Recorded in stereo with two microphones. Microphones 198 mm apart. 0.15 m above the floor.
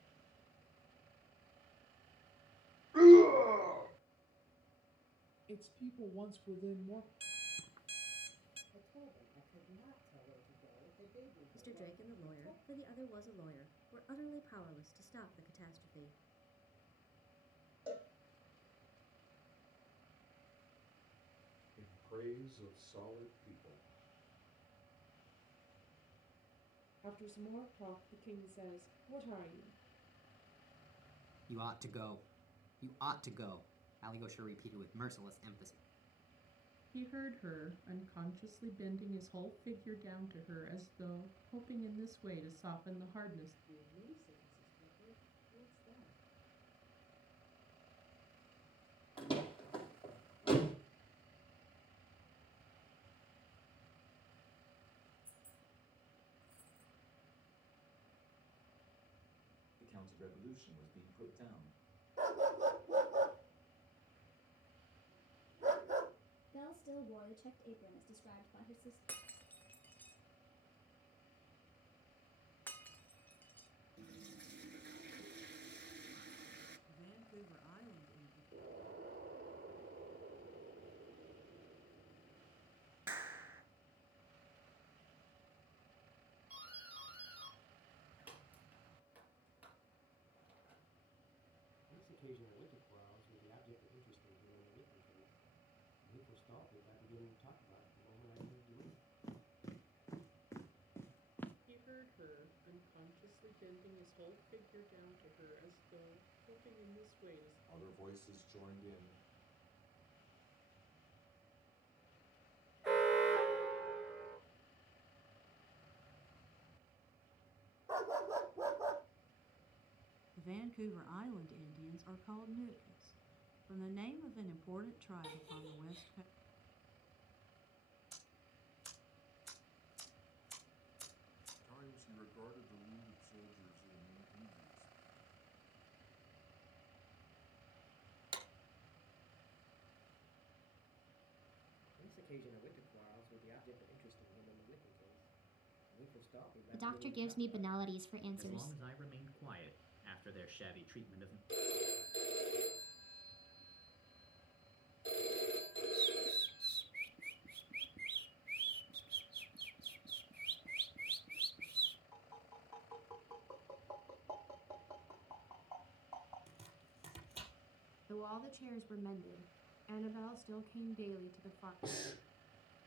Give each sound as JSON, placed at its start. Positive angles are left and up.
{"t": 2.9, "sound": "a scream", "side_deg": -25, "distance_m": 4.5}
{"t": 5.5, "sound": "a woman speaking", "side_deg": 30, "distance_m": 2.5}
{"t": 7.2, "sound": "an alarm clock", "side_deg": -30, "distance_m": 0.7}
{"t": 8.7, "sound": "a man speaking", "side_deg": -35, "distance_m": 6.0}
{"t": 11.5, "sound": "a woman speaking", "side_deg": 15, "distance_m": 1.7}
{"t": 17.9, "sound": "a cowbell", "side_deg": -5, "distance_m": 6.5}
{"t": 21.8, "sound": "a man speaking", "side_deg": -20, "distance_m": 7.0}
{"t": 27.0, "sound": "a woman speaking", "side_deg": 35, "distance_m": 3.5}
{"t": 31.5, "sound": "a man speaking", "side_deg": -15, "distance_m": 1.2}
{"t": 36.9, "sound": "a woman speaking", "side_deg": -15, "distance_m": 2.0}
{"t": 43.6, "sound": "a woman speaking", "side_deg": 5, "distance_m": 5.5}
{"t": 49.2, "sound": "a door slam", "side_deg": 25, "distance_m": 4.5}
{"t": 55.2, "sound": "keys jangling", "side_deg": -25, "distance_m": 7.0}
{"t": 59.8, "sound": "a man speaking", "side_deg": -5, "distance_m": 6.5}
{"t": 62.2, "sound": "a dog barking", "side_deg": -40, "distance_m": 2.0}
{"t": 66.5, "sound": "a woman speaking", "side_deg": 40, "distance_m": 3.0}
{"t": 69.1, "sound": "breaking glass", "side_deg": 10, "distance_m": 1.7}
{"t": 74.0, "sound": "a toilet flushing", "side_deg": -60, "distance_m": 0.9}
{"t": 76.9, "sound": "a woman speaking", "side_deg": 10, "distance_m": 1.8}
{"t": 78.5, "sound": "an explosion", "side_deg": -60, "distance_m": 1.7}
{"t": 83.1, "sound": "a clap", "side_deg": -10, "distance_m": 2.5}
{"t": 86.5, "sound": "a doorbell", "side_deg": -10, "distance_m": 4.5}
{"t": 91.9, "sound": "a man speaking", "side_deg": 25, "distance_m": 4.0}
{"t": 98.4, "sound": "footsteps", "side_deg": 20, "distance_m": 4.0}
{"t": 101.7, "sound": "a woman speaking", "side_deg": -45, "distance_m": 2.0}
{"t": 107.7, "sound": "a man speaking", "side_deg": 20, "distance_m": 3.5}
{"t": 112.8, "sound": "an alarm", "side_deg": 0, "distance_m": 7.0}
{"t": 117.9, "sound": "a dog barking", "side_deg": -15, "distance_m": 1.5}
{"t": 120.4, "sound": "a woman speaking", "side_deg": -5, "distance_m": 1.2}
{"t": 125.2, "sound": "a giggle", "side_deg": 30, "distance_m": 5.5}
{"t": 128.1, "sound": "ticking", "side_deg": 0, "distance_m": 6.0}
{"t": 131.6, "sound": "a man speaking", "side_deg": 10, "distance_m": 2.0}
{"t": 138.3, "sound": "a clap", "side_deg": -25, "distance_m": 1.8}
{"t": 142.0, "sound": "a man speaking", "side_deg": 45, "distance_m": 3.0}
{"t": 146.7, "sound": "a woman speaking", "side_deg": -25, "distance_m": 1.1}
{"t": 148.4, "sound": "a man speaking", "side_deg": -10, "distance_m": 1.8}
{"t": 151.5, "sound": "a phone ringing", "side_deg": 75, "distance_m": 3.0}
{"t": 155.9, "sound": "a bird", "side_deg": -55, "distance_m": 1.0}
{"t": 162.1, "sound": "tapping", "side_deg": -10, "distance_m": 8.0}
{"t": 166.5, "sound": "chopping", "side_deg": -30, "distance_m": 3.5}
{"t": 168.1, "sound": "a woman speaking", "side_deg": 10, "distance_m": 1.8}
{"t": 171.8, "sound": "breathing", "side_deg": 20, "distance_m": 4.5}